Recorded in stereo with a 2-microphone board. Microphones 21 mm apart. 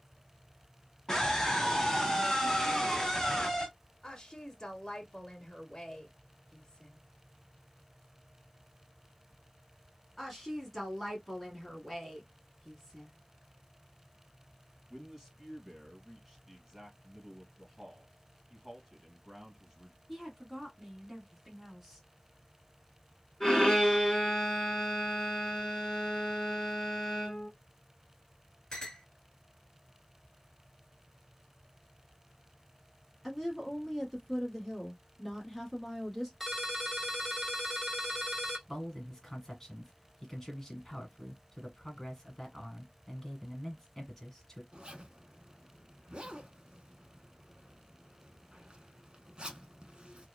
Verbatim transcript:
Uh, she's delightful in her way, he said. Uh, she's delightful in her way, he said. When the spear-bearer reached the exact middle of the hall, he halted and ground his re- He had forgot me and everything else. I live only at the foot of the hill, not half a mile distant. Bold in his conceptions, he contributed powerfully to the progress of that arm and gave an immense impetus to it.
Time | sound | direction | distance
1.1 | a scream | 25° left (ahead or behind) | 1.1 m
4.0 | a woman speaking | 25° left (ahead or behind) | 1.1 m
10.2 | a woman speaking | 5° left (ahead or behind) | 1.4 m
14.9 | a man speaking | 10° right (ahead or behind) | 1.3 m
20.1 | a woman speaking | 5° right (ahead or behind) | 1.1 m
23.4 | a violin | 30° left (ahead or behind) | 1.8 m
28.7 | a clink | 35° left (ahead or behind) | 1.2 m
33.2 | a woman speaking | 5° left (ahead or behind) | 1.3 m
36.4 | a ringtone | 5° left (ahead or behind) | 1.0 m
38.7 | a man speaking | 20° left (ahead or behind) | 1.3 m
44.7 | a zipper | 45° right (ahead or behind) | 0.6 m